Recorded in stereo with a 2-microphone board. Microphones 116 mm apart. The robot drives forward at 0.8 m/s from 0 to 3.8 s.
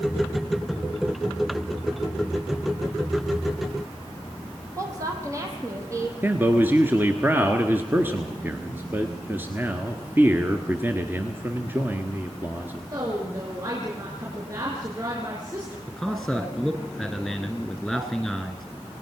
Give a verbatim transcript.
Folks often ask me if he... Kemba was usually proud of his personal appearance, but just now, fear prevented him from enjoying the applause. Oh, no, I did not come to Bath to drive my sister. The passer looked at Elena with laughing eyes.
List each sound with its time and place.
4.8 s a woman speaking: 30° right (ahead or behind), 5 m
6.2 s a man speaking: 20° right (ahead or behind), 1.3 m
12.9 s a woman speaking: 35° right (ahead or behind), 4.5 m
15.9 s a man speaking: 5° right (ahead or behind), 1.6 m